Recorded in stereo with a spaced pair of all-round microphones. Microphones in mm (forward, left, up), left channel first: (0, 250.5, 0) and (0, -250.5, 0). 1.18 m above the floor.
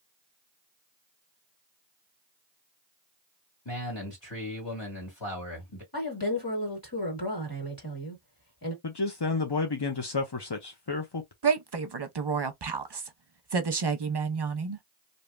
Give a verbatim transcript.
Man and tree, woman and flower. I have been for a little tour abroad, I may tell you. And but just then the boy began to suffer such fearful... Great favorite at the royal palace, said the shaggy man, yawning.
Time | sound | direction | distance
3.6 | a man speaking | 60° left (ahead or behind) | 2.5 m
5.9 | a woman speaking | 45° left (ahead or behind) | 1.7 m
8.8 | a man speaking | 55° left (ahead or behind) | 0.7 m
11.4 | a woman speaking | 50° right (ahead or behind) | 0.7 m